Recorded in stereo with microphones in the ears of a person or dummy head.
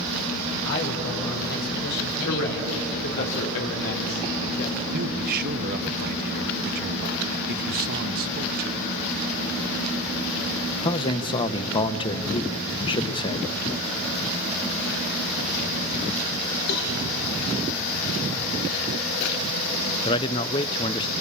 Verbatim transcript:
I would have a lot of expedition. Correct. Because they're finger necks. Yeah. You would be sure of it, my dear, returned Bob, if you saw and spoke to him. Thomas Zane saw the involuntary leap and shook his head. But I did not wait to understand.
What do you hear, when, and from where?
0.6 s a man speaking: 60° left (ahead or behind), 4.5 m
2.2 s a man speaking: 65° left (ahead or behind), 3.5 m
4.9 s a man speaking: 50° right (ahead or behind), 1.2 m
10.8 s a man speaking: 25° left (ahead or behind), 1.1 m
16.7 s a cowbell: 60° left (ahead or behind), 3 m
20.1 s a man speaking: 25° left (ahead or behind), 0.6 m